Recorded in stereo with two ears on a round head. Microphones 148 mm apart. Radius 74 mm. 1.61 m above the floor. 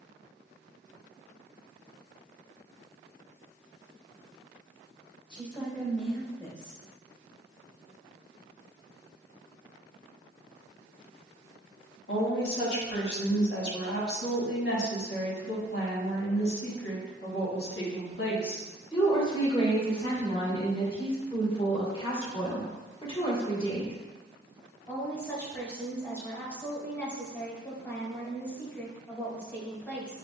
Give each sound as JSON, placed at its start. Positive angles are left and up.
{"t": 5.3, "sound": "a woman speaking", "side_deg": 25, "distance_m": 1.9}
{"t": 12.1, "sound": "a woman speaking", "side_deg": 70, "distance_m": 1.6}
{"t": 18.9, "sound": "a woman speaking", "side_deg": 30, "distance_m": 1.7}
{"t": 24.9, "sound": "a woman speaking", "side_deg": 15, "distance_m": 1.8}